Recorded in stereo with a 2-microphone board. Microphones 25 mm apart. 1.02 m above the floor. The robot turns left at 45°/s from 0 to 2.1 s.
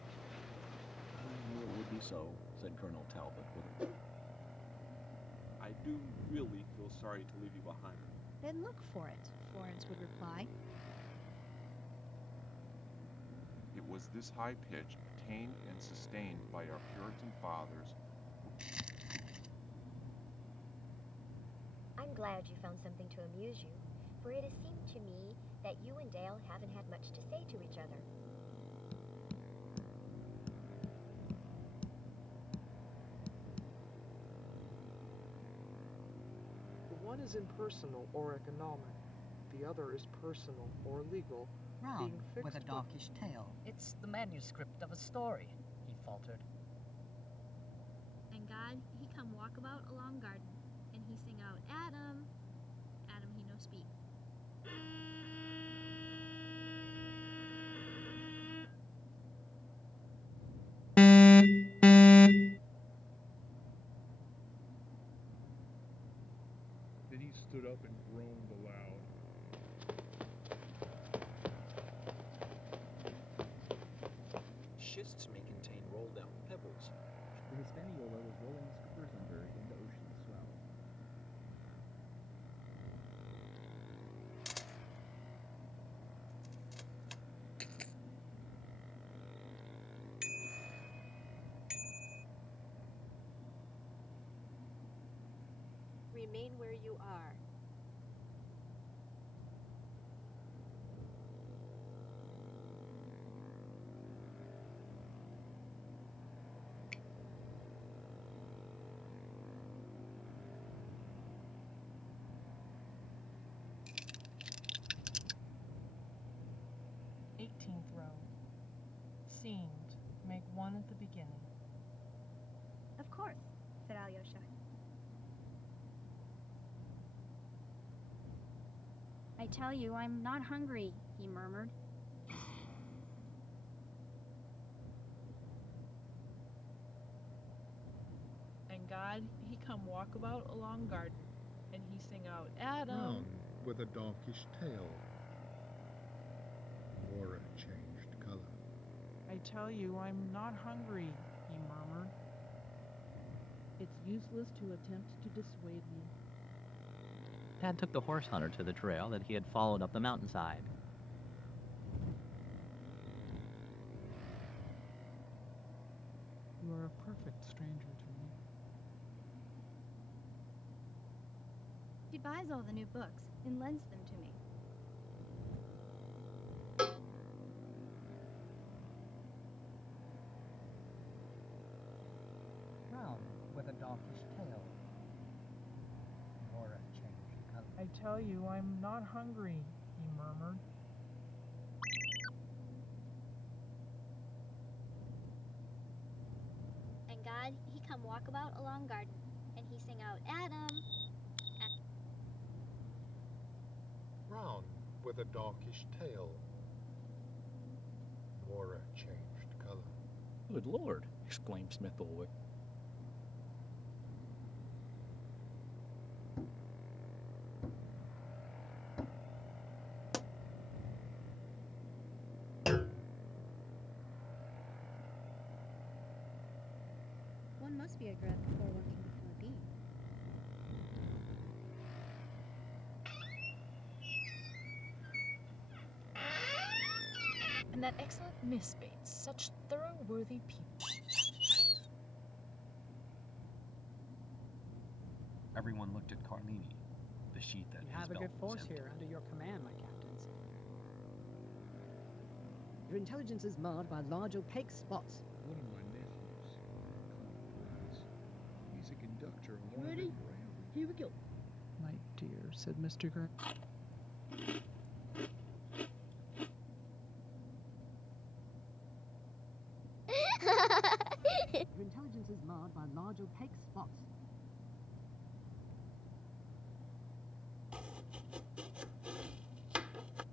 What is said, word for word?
"I knew it would be so," said Colonel Talbot with "I do really feel sorry to leave you behind." "Then look for it," Florence would reply. It was this high pitch, attained and sustained by our Puritan fathers. I'm glad you found something to amuse you, for it has seemed to me that you and Dale haven't had much to say to each other. One is impersonal or economic, the other is personal or legal. Ron, with a darkish tail. It's the manuscript of a story, he faltered. And God, he come walk about a long garden, and he sing out, Adam, Adam he no speak. Then he stood up and groaned aloud. Schists may contain rolled-down pebbles. The Hispaniola was rolling its coupers under in the ocean swell. Remain where you are. eighteenth row. Seamed. Make one at the beginning. Of course, said Alyosha. I tell you, I'm not hungry, he murmured. And God, he come walk about a long garden, and he sing out, Adam, Ron, with a darkish tail. Laura changed color. I tell you, I'm not hungry, he murmured. It's useless to attempt to dissuade me. Dad took the horse hunter to the trail that he had followed up the mountainside. You are a perfect stranger to me. She buys all the new books and lends them to me. Brown with a darkish tail. Laura changed color. I tell you, I'm not hungry, he murmured. And God, he come walk about a long garden, and he sing out, Adam. Brown with a darkish tail. Laura changed color. Good Lord, exclaimed Smith Oldwick. One must be a grub before one can become a bee. And that excellent Miss Bates, such thorough worthy people. Everyone looked at Carlini, the sheet that you his have a good force here under your command, my captains. Your intelligence is marred by large opaque spots. One of my nephews, Colonel, he's a conductor on one Ready? Of the railroads. Here we go. My dear, said Mister Grant. Your intelligence is marred by large opaque spots.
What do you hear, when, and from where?
1.1 s a man speaking: 130° left; by 3.7 s 90° left
3.8 s a whoosh: 55° right (ahead or behind)
5.6 s a man speaking: 50° left (ahead or behind)
8.4 s a woman speaking: 30° right (ahead or behind)
13.7 s a man speaking: centre (ahead or behind)
18.6 s crumpling: 35° right (ahead or behind)
22.0 s a woman speaking: 70° right (ahead or behind)
28.9 s tapping: 45° left (ahead or behind)
36.9 s a woman speaking: 45° right (ahead or behind)
41.8 s a man speaking: 40° right (ahead or behind)
43.6 s a man speaking: 40° left (ahead or behind)
48.3 s a woman speaking: 25° right (ahead or behind)
54.6 s a violin: 80° left
61.0 s an alarm: 55° left (ahead or behind)
67.1 s a man speaking: 85° left
69.5 s running footsteps: 65° right (ahead or behind); by 74.7 s 50° right (ahead or behind)
74.8 s a man speaking: 50° left (ahead or behind)
77.5 s a man speaking: 30° right (ahead or behind)
84.5 s a camera shutter: centre (ahead or behind)
87.6 s a dropped coin: 45° left (ahead or behind)
90.2 s a bicycle bell: 30° right (ahead or behind)
96.1 s a woman speaking: 5° left (ahead or behind)
106.9 s a finger snap: 30° left (ahead or behind)
113.9 s a crack: 30° right (ahead or behind)
117.4 s a woman speaking: 60° left (ahead or behind)
123.0 s a woman speaking: 75° right (ahead or behind)
129.4 s a woman speaking: 85° right
132.3 s an explosion: 55° left (ahead or behind)
138.7 s a woman speaking: 5° left (ahead or behind)
142.9 s a man speaking: 50° right (ahead or behind)
149.3 s a woman speaking: 50° left (ahead or behind)
153.8 s a woman speaking: 60° left (ahead or behind)
157.6 s a man speaking: 50° left (ahead or behind)
166.6 s a woman speaking: 30° left (ahead or behind)
172.1 s a woman speaking: 20° right (ahead or behind)
176.8 s a cowbell: 45° right (ahead or behind)
182.9 s a man speaking: 40° left (ahead or behind)
187.8 s a woman speaking: 80° right
191.8 s a ringtone: 40° left (ahead or behind)
197.1 s a woman speaking: 10° left (ahead or behind)
200.7 s a squeak: 55° left (ahead or behind)
204.3 s a man speaking: 60° right (ahead or behind)
210.5 s a man speaking: 15° right (ahead or behind)
216.4 s a thud: 30° left (ahead or behind)
220.1 s a pop: centre (ahead or behind)
222.7 s a clunk: 10° right (ahead or behind)
227.6 s a woman speaking: centre (ahead or behind)
233.1 s a squeak: 20° left (ahead or behind)
237.7 s a woman speaking: 25° right (ahead or behind)
240.8 s a siren: 25° right (ahead or behind); by 241.9 s 30° right (ahead or behind)
245.6 s a man speaking: 70° left (ahead or behind)
247.8 s a man speaking: 20° left (ahead or behind)
252.9 s a man speaking: 30° left (ahead or behind)
255.4 s a man speaking: 15° right (ahead or behind)
259.7 s a child speaking: 60° right (ahead or behind)
261.8 s a woman speaking: 15° right (ahead or behind)
263.4 s chewing: 70° left (ahead or behind)
270.1 s laughter: 25° left (ahead or behind)
271.7 s a man speaking: 50° right (ahead or behind)
277.7 s chopping: 45° right (ahead or behind)